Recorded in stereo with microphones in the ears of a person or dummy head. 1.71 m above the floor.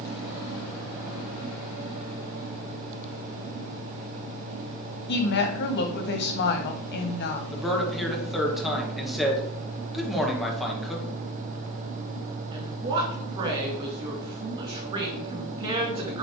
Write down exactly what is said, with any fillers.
He met her look with a smile and nod. The bird appeared a third time and said, "Good morning, my fine cook." And what, pray, was your foolish ring compared to the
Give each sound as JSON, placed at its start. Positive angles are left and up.
{"t": 5.1, "sound": "a woman speaking", "side_deg": 60, "distance_m": 1.1}
{"t": 7.5, "sound": "a man speaking", "side_deg": 0, "distance_m": 1.8}
{"t": 12.5, "sound": "a woman speaking", "side_deg": -25, "distance_m": 2.5}